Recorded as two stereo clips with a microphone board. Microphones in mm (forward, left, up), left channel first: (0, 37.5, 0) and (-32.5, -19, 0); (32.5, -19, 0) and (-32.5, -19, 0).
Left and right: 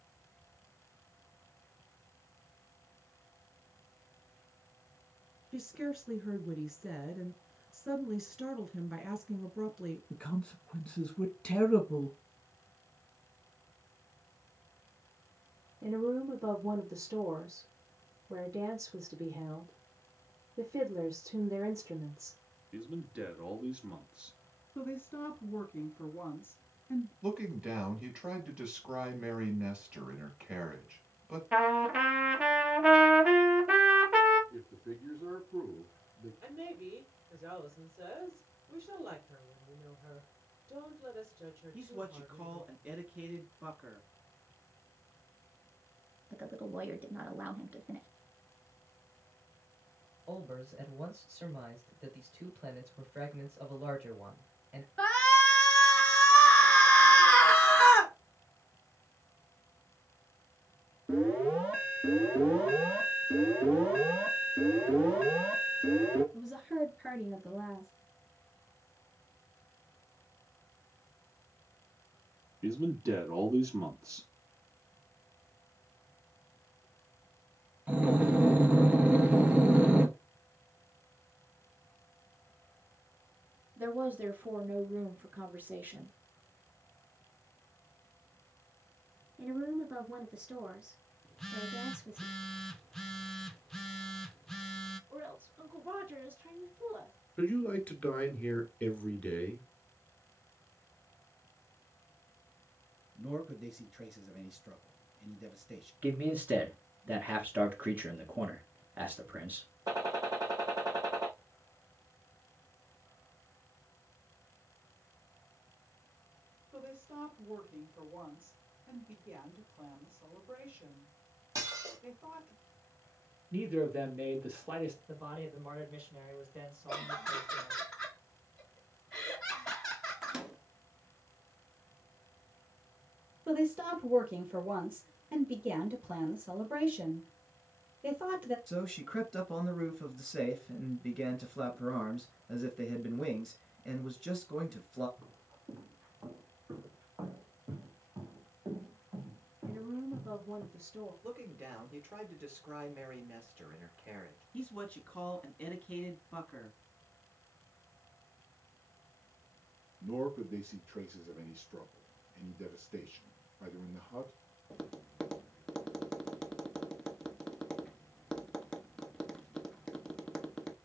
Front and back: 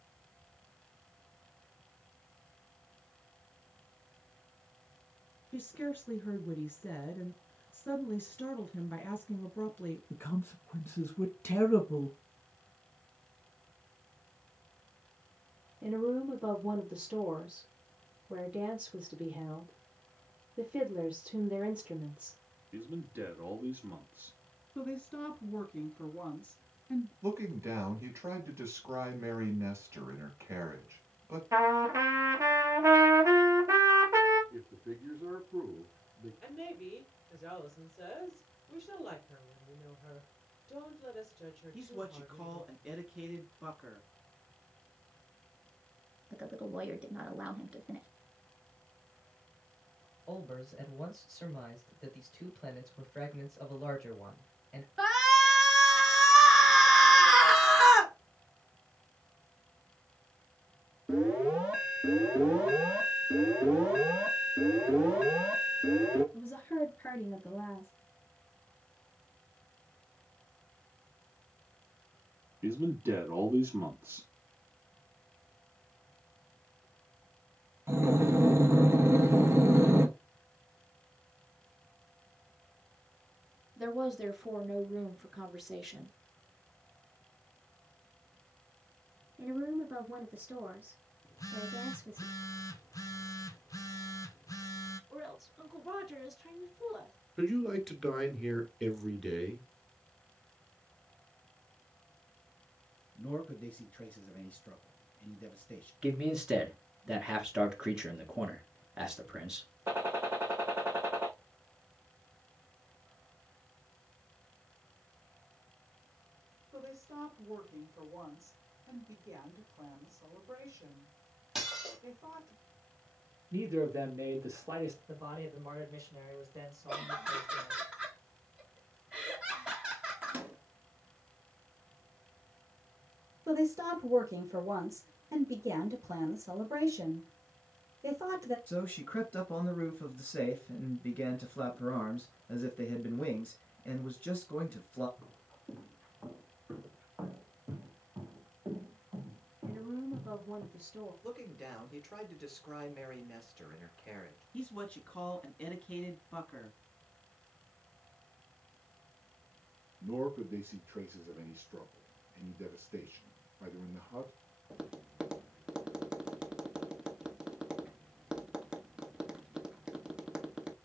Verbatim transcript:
She scarcely heard what he said, and suddenly startled him by asking abruptly, "The consequences were terrible." In a room above one of the stores, where a dance was to be held, the fiddlers tuned their instruments. "He's been dead all these months." So they stopped working for once, and looking down, he tried to descry Mary Nestor in her carriage, but if the figures are approved, they... And maybe, as Allison says, we shall like her when we know her. Don't let us judge her. He's too what you call an educated fucker. But the little lawyer did not allow him to finish. Olbers at once surmised that these two planets were fragments of a larger one, and ah! It was a hard parting at the last. He's been dead all these months. There was therefore no room for conversation. In a room above one of the stores, where a dance was... Or else Uncle Roger is trying to fool us. Would you like to dine here every day? Nor could they see traces of any struggle, any devastation. Give me instead that half-starved creature in the corner, asked the prince. So they stopped working for once and began to plan the celebration. They thought... Neither of them made the slightest... The body of the martyred missionary was then solemnly placed in a... So they stopped working for once and began to plan the celebration. They thought that... So she crept up on the roof of the safe and began to flap her arms as if they had been wings, and was just going to flop... In a room above one of the stores. Looking down, he tried to descry Mary Nestor in her carriage. He's what you call an educated fucker. Nor could they see traces of any struggle, any devastation, either in the hut...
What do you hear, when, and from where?
5.5 s a woman speaking: 45° right, 2 m
10.1 s a man speaking: 10° right, 1.5 m
15.8 s a woman speaking: 110° right, 2.5 m
22.7 s a man speaking: straight behind, 1.4 m
24.8 s a woman speaking: 55° left, 1.2 m
27.2 s a man speaking: 175° left, 2.5 m
31.5 s a trumpet: 170° left, 1.2 m
34.5 s a man speaking: 125° right, 3.5 m
36.4 s a woman speaking: 85° right, 2.5 m
41.7 s a man speaking: 120° right, 1.1 m
46.3 s a woman speaking: 135° right, 1.3 m
50.3 s a man speaking: 80° right, 2.5 m
55.0 s a shout: 95° left, 1.1 m
61.1 s an alarm: 150° right, 1.5 m
66.3 s a woman speaking: 35° right, 1.9 m
72.6 s a man speaking: 140° right, 3 m
77.9 s breathing: straight behind, 1.0 m
83.8 s a woman speaking: 95° right, 1.4 m
89.4 s a woman speaking: straight behind, 1.9 m
91.2 s a phone buzzing: 25° right, 0.6 m
95.1 s a woman speaking: 95° right, 1.6 m
97.4 s a man speaking: 90° left, 1.2 m
103.2 s a man speaking: 35° right, 1.3 m
106.0 s a man speaking: 115° right, 1.6 m
109.9 s a gunshot: 125° right, 2 m
116.7 s a woman speaking: 175° right, 2.5 m
121.5 s dishes clattering: 95° right, 2 m
123.5 s a man speaking: 170° right, 2.5 m
125.1 s a man speaking: 175° left, 2.5 m
126.9 s laughter: 130° left, 1.2 m
130.2 s a microwave: 170° left, 1.2 m
133.5 s a woman speaking: 175° right, 2 m
138.7 s a man speaking: 25° right, 1.4 m
145.2 s footsteps: 85° right, 2 m; by 150.6 s 175° right, 2.5 m
149.6 s a woman speaking: 125° right, 2 m
151.2 s a man speaking: 85° right, 2 m
154.5 s a man speaking: 35° left, 1.4 m
160.0 s a man speaking: 145° right, 2.5 m
164.7 s tapping: 125° left, 0.6 m